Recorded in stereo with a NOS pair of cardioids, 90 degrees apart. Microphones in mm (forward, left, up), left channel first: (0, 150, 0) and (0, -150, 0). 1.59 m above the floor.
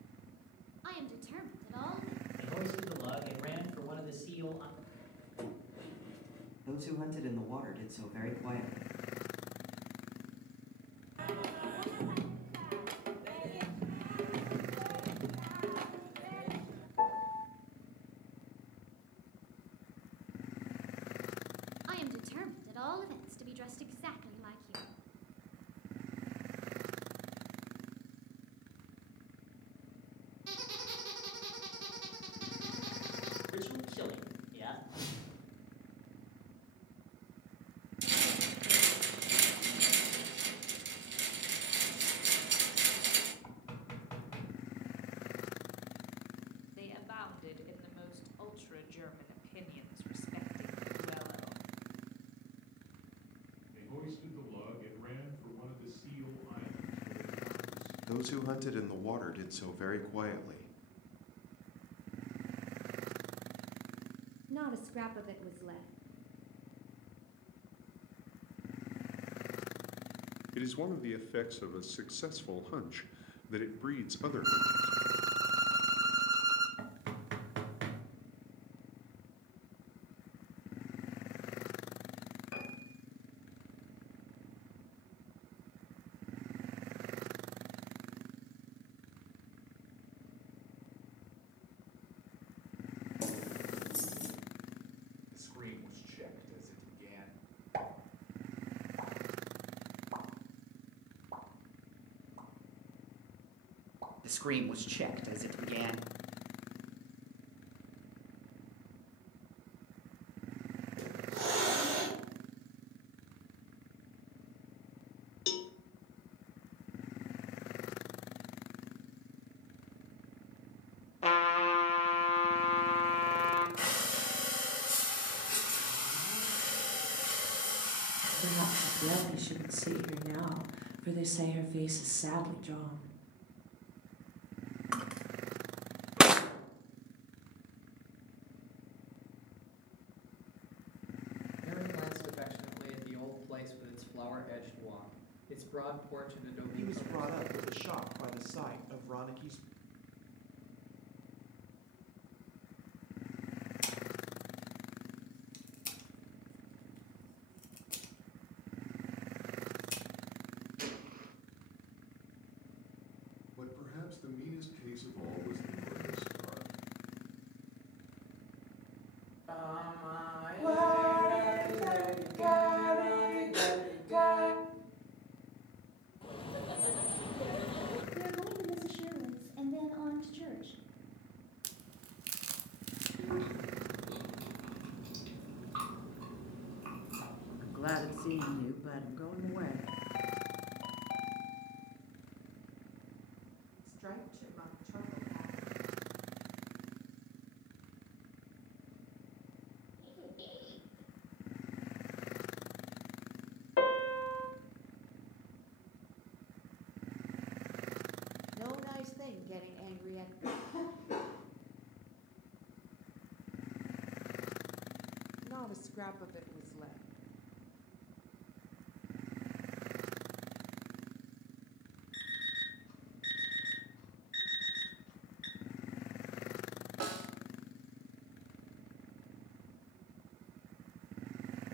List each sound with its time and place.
0.8 s a woman speaking: 60° right, 1.1 m
2.4 s a man speaking: 15° left, 3 m
4.8 s cutlery clinking: 10° left, 3 m
6.7 s a man speaking: 5° right, 2.5 m
11.2 s singing: 30° right, 0.6 m
17.0 s a piano: 30° left, 1.7 m
21.9 s a woman speaking: 50° right, 0.7 m
24.7 s a clink: 10° right, 1.4 m
30.5 s a squeak: 55° right, 1.8 m
33.5 s a man speaking: 60° left, 1.8 m
34.9 s a whoosh: 15° left, 1.3 m
38.0 s a rattle: 40° right, 0.8 m
43.4 s knocking: 15° left, 3 m
46.8 s a woman speaking: 65° left, 1.0 m
53.7 s a man speaking: 70° right, 3 m
58.1 s a man speaking: 55° left, 0.8 m
64.5 s a woman speaking: 45° right, 0.6 m
70.5 s a man speaking: 45° left, 0.6 m
74.4 s a violin: 10° right, 0.7 m
76.8 s knocking: 40° right, 0.9 m
82.5 s a piano: 65° left, 2 m
93.2 s keys jangling: 25° left, 1.3 m
95.3 s a man speaking: 10° right, 2 m
97.7 s a pop: 35° right, 1.1 m
104.2 s a man speaking: 50° right, 1.0 m
111.0 s a hiss: 65° right, 2.5 m
115.5 s a cowbell: 65° left, 0.5 m
121.2 s a trumpet: 20° left, 1.1 m
123.8 s breathing: 30° left, 1.9 m
128.2 s a woman speaking: 35° right, 1.5 m
134.9 s crushing: 5° right, 0.5 m
141.6 s a man speaking: 45° left, 1.6 m
146.8 s a man speaking: 60° right, 0.8 m
153.8 s scissors: 25° left, 1.2 m
160.8 s a gunshot: 30° right, 0.7 m
163.6 s a man speaking: 25° left, 2 m
169.5 s singing: straight ahead, 1.6 m
173.5 s a gasp: 20° left, 3 m
176.2 s laughter: 20° left, 1.0 m
178.1 s a woman speaking: 5° right, 1.4 m
181.6 s a crack: 50° right, 0.7 m
183.2 s chewing: 70° right, 2.5 m
187.6 s a woman speaking: 50° left, 0.9 m
189.9 s a chime: 60° left, 0.6 m
193.8 s a woman speaking: 50° right, 1.7 m
200.0 s a squeak: 10° left, 2.5 m
203.8 s a piano: 50° left, 1.0 m
208.6 s a woman speaking: 10° right, 1.2 m
210.4 s a cough: 25° left, 0.6 m
215.4 s a woman speaking: 10° left, 0.7 m
222.1 s an alarm clock: 30° left, 2.5 m
227.0 s a snare drum: 55° right, 1.1 m